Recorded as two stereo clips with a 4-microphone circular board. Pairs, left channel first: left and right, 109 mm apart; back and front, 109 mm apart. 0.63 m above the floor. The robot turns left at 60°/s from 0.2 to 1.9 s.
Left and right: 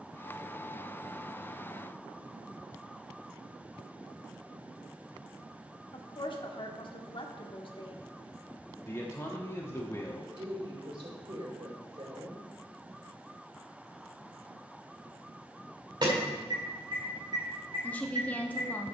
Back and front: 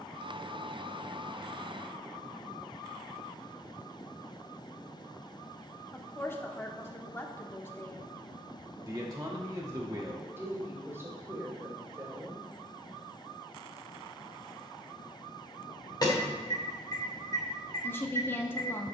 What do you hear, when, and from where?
5.9 s a woman speaking: 115° left, 1.1 m
8.9 s a man speaking: 40° left, 0.9 m
10.4 s a woman speaking: 65° right, 2 m
16.0 s an alarm: 130° right, 2.5 m
17.8 s a woman speaking: 145° left, 0.9 m